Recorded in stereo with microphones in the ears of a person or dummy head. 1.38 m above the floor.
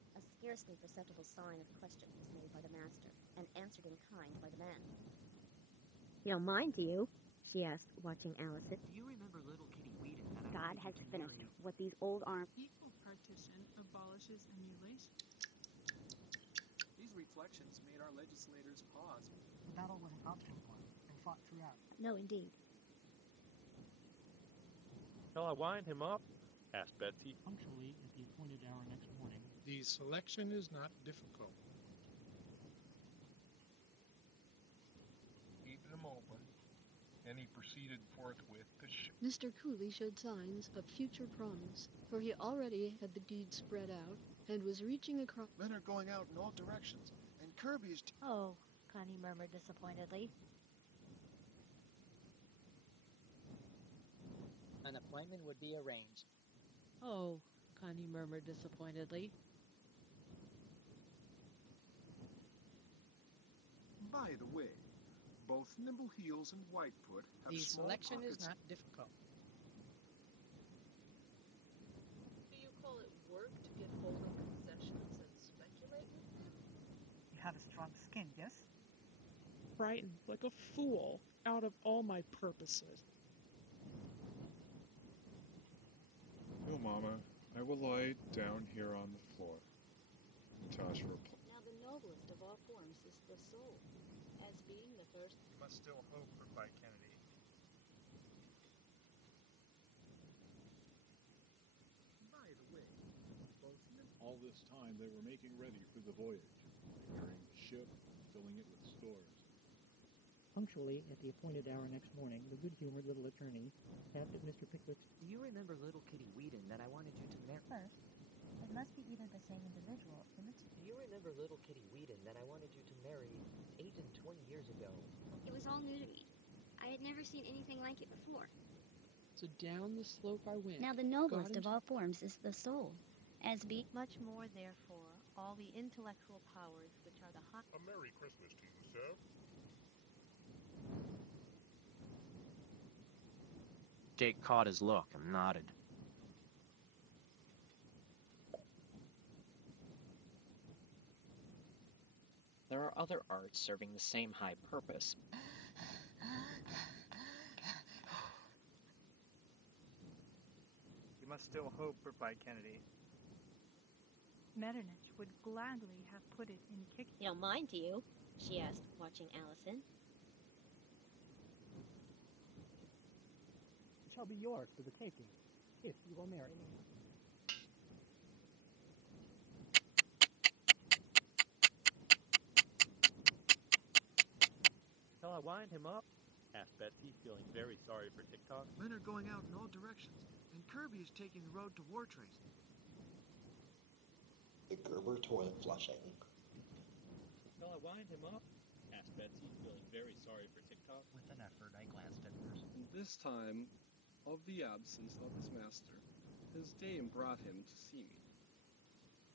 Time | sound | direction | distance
0.1 | a woman speaking | 55° right (ahead or behind) | ?
6.2 | a woman speaking | 15° left (ahead or behind) | ?
8.9 | a man speaking | centre (ahead or behind) | ?
10.5 | a woman speaking | 15° left (ahead or behind) | ?
12.6 | a woman speaking | 70° left (ahead or behind) | ?
15.2 | dripping | 25° right (ahead or behind) | ?
17.0 | a man speaking | 65° right (ahead or behind) | ?
19.6 | a man speaking | 50° right (ahead or behind) | ?
21.9 | a woman speaking | 55° left (ahead or behind) | ?
25.4 | a man speaking | 5° right (ahead or behind) | ?
27.4 | a man speaking | 40° right (ahead or behind) | ?
29.6 | a man speaking | 60° left (ahead or behind) | ?
35.6 | a man speaking | 5° left (ahead or behind) | ?
39.2 | a woman speaking | 5° right (ahead or behind) | ?
45.6 | a man speaking | 75° right (ahead or behind) | ?
48.2 | a woman speaking | 30° right (ahead or behind) | ?
54.8 | a man speaking | 20° left (ahead or behind) | ?
57.0 | a woman speaking | 5° left (ahead or behind) | ?
64.0 | a man speaking | 75° left (ahead or behind) | ?
67.5 | a man speaking | 60° right (ahead or behind) | ?
72.5 | a woman speaking | 70° right (ahead or behind) | ?
77.3 | a man speaking | 15° right (ahead or behind) | ?
79.8 | a woman speaking | 40° left (ahead or behind) | ?
86.7 | a man speaking | 45° left (ahead or behind) | ?
91.5 | a woman speaking | 25° left (ahead or behind) | ?
95.5 | a man speaking | 75° right (ahead or behind) | ?
102.2 | a man speaking | 85° right | ?
104.2 | a man speaking | 25° right (ahead or behind) | ?
110.5 | a man speaking | 45° left (ahead or behind) | ?
115.2 | a man speaking | 60° right (ahead or behind) | ?
117.7 | a woman speaking | 20° right (ahead or behind) | ?
120.8 | a man speaking | 10° right (ahead or behind) | ?
125.5 | a woman speaking | 55° left (ahead or behind) | ?
129.4 | a woman speaking | 35° right (ahead or behind) | ?
130.8 | a woman speaking | 55° right (ahead or behind) | ?
133.9 | a woman speaking | centre (ahead or behind) | ?
137.7 | a man speaking | 50° left (ahead or behind) | ?
144.2 | a man speaking | 65° right (ahead or behind) | ?
148.5 | a pop | 10° right (ahead or behind) | ?
152.7 | a man speaking | 30° left (ahead or behind) | ?
155.3 | breathing | 70° right (ahead or behind) | ?
161.2 | a man speaking | 10° right (ahead or behind) | ?
164.6 | a woman speaking | 10° left (ahead or behind) | ?
167.2 | a woman speaking | 40° right (ahead or behind) | ?
174.1 | a woman speaking | 15° left (ahead or behind) | ?
177.5 | dishes clattering | 50° right (ahead or behind) | ?
179.7 | ticking | 45° right (ahead or behind) | ?
185.2 | a man speaking | 5° right (ahead or behind) | ?
188.8 | a man speaking | centre (ahead or behind) | ?
194.7 | a toilet flushing | 80° right | ?
197.6 | a man speaking | 45° left (ahead or behind) | ?
201.1 | a man speaking | 5° right (ahead or behind) | ?
202.7 | a man speaking | 50° left (ahead or behind) | ?